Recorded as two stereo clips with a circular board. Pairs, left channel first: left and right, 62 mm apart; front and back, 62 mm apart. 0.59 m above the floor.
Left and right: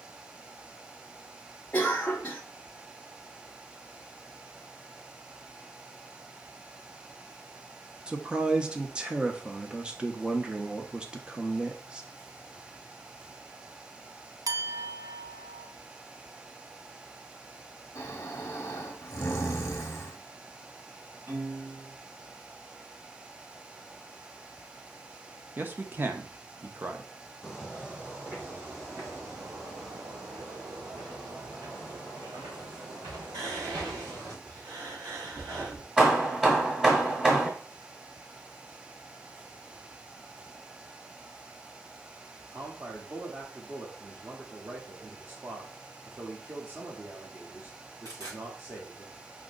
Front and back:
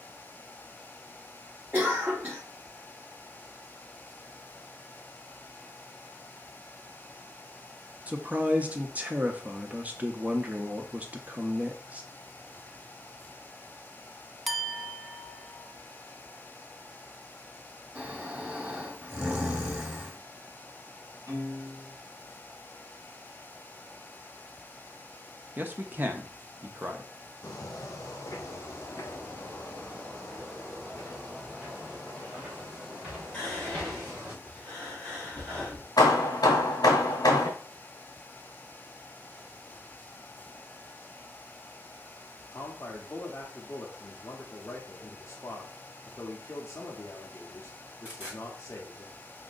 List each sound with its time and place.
1.7 s a cough: 140° left, 1.0 m
8.1 s a man speaking: 150° right, 0.7 m
14.5 s a clink: 95° right, 0.6 m
17.9 s snoring: 115° left, 1.2 m
21.3 s a piano: 135° right, 3.5 m
25.6 s a man speaking: 135° right, 0.8 m
27.4 s footsteps: 15° right, 1.7 m; by 34.3 s 115° right, 4 m
33.3 s whispering: 85° right, 2.5 m
36.0 s hammering: 10° right, 1.3 m
42.5 s a man speaking: 45° right, 1.0 m
48.0 s tearing paper: 120° right, 4 m